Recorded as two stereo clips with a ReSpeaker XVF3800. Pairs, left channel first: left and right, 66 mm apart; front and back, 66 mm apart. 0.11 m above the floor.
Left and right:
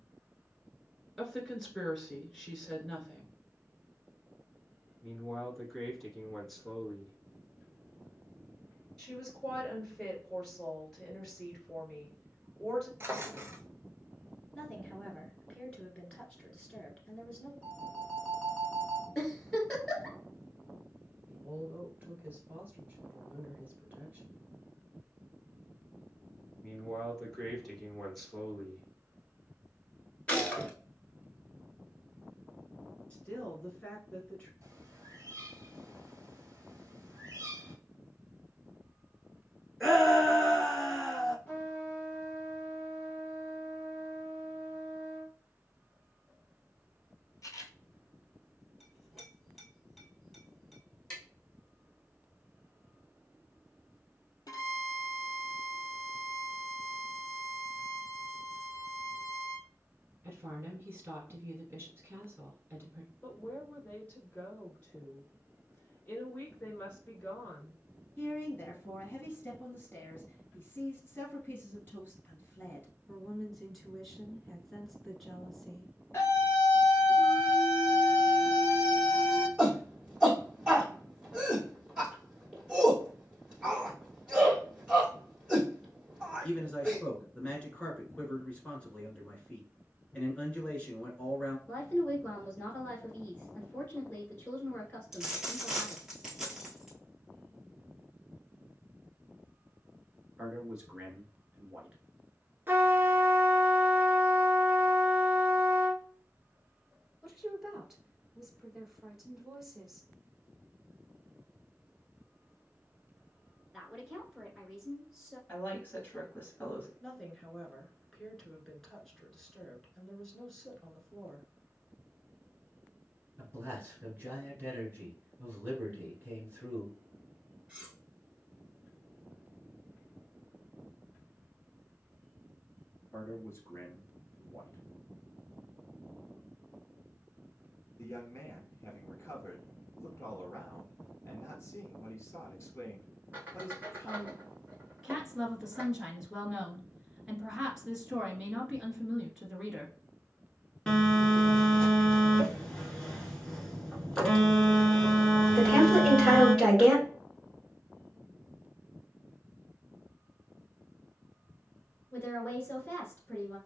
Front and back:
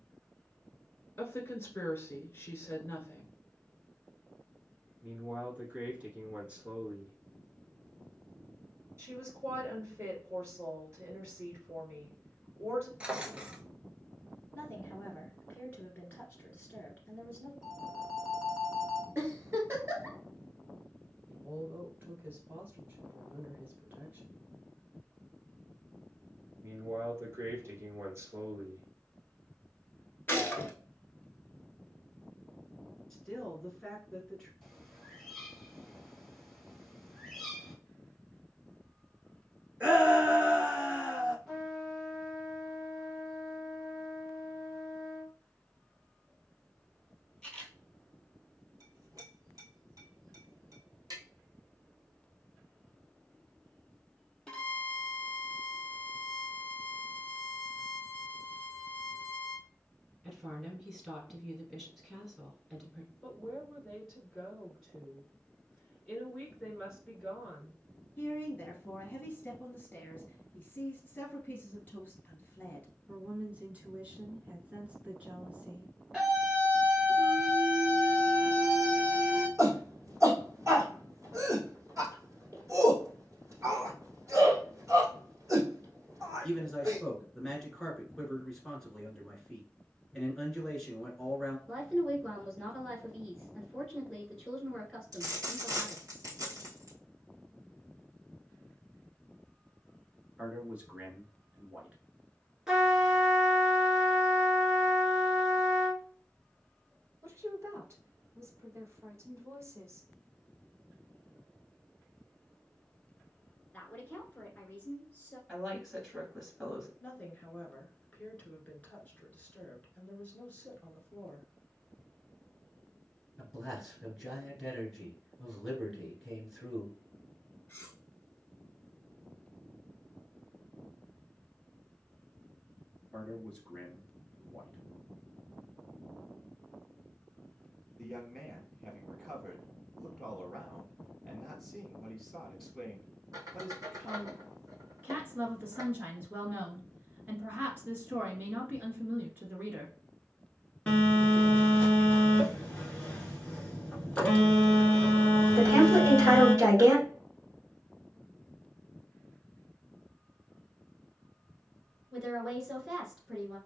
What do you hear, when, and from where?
1.2 s a woman speaking: straight ahead, 1.2 m
5.0 s a man speaking: 175° left, 1.3 m
9.0 s a woman speaking: 170° left, 1.9 m
13.0 s a drawer: 110° right, 0.5 m
14.5 s a woman speaking: 30° left, 1.8 m
17.6 s a phone ringing: 115° left, 0.7 m
19.1 s a giggle: 170° left, 2 m
21.3 s a woman speaking: 140° right, 1.3 m
26.6 s a man speaking: 175° left, 1.4 m
30.3 s a gunshot: 35° left, 0.9 m
33.1 s a woman speaking: 75° left, 1.2 m
34.6 s a bird: 85° right, 1.3 m
39.8 s a shout: straight behind, 1.4 m
41.5 s a trumpet: 100° left, 1.5 m
47.4 s a camera shutter: 75° left, 0.8 m
48.8 s a clink: straight behind, 1.6 m
51.1 s tapping: 165° left, 1.3 m
54.5 s a violin: 75° left, 0.6 m
60.2 s a woman speaking: 90° right, 2.0 m
63.2 s a woman speaking: 95° left, 1.1 m
68.2 s a woman speaking: 50° left, 1.3 m
73.1 s a woman speaking: 170° left, 1.1 m
76.1 s a scream: 110° left, 1.8 m
79.6 s a shout: straight behind, 1.5 m
86.4 s a man speaking: 70° left, 1.2 m
91.7 s a woman speaking: 85° left, 1.1 m
95.1 s a dropped coin: 170° right, 1.0 m
100.4 s a man speaking: 135° right, 1.1 m
102.7 s a trumpet: 105° right, 0.8 m
107.2 s a woman speaking: 170° right, 1.4 m
113.7 s a woman speaking: 15° right, 1.3 m
115.5 s a woman speaking: 95° left, 1.8 m
117.0 s a woman speaking: 15° left, 1.2 m
123.4 s a man speaking: 95° right, 1.9 m
127.7 s cutlery clinking: 25° right, 1.1 m
133.1 s a man speaking: 75° left, 1.4 m
138.0 s a man speaking: 90° left, 1.6 m
143.3 s a squeak: 155° right, 1.0 m
145.0 s a woman speaking: 160° right, 1.3 m
150.9 s a phone buzzing: 35° left, 0.9 m
155.6 s a woman speaking: straight behind, 1.6 m
162.1 s a woman speaking: 110° left, 1.3 m